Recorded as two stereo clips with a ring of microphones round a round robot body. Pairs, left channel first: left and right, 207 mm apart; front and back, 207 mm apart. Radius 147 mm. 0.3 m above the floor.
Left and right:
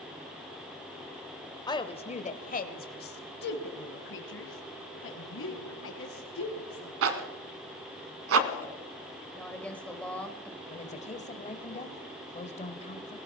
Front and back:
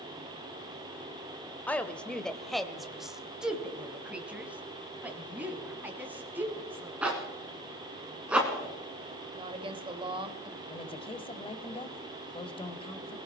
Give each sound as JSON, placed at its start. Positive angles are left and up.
{"t": 1.7, "sound": "a woman speaking", "azimuth_deg": 70, "distance_m": 0.9}
{"t": 7.0, "sound": "a zipper", "azimuth_deg": -95, "distance_m": 1.4}
{"t": 9.3, "sound": "a woman speaking", "azimuth_deg": 165, "distance_m": 1.3}
{"t": 10.7, "sound": "a woman speaking", "azimuth_deg": 55, "distance_m": 1.4}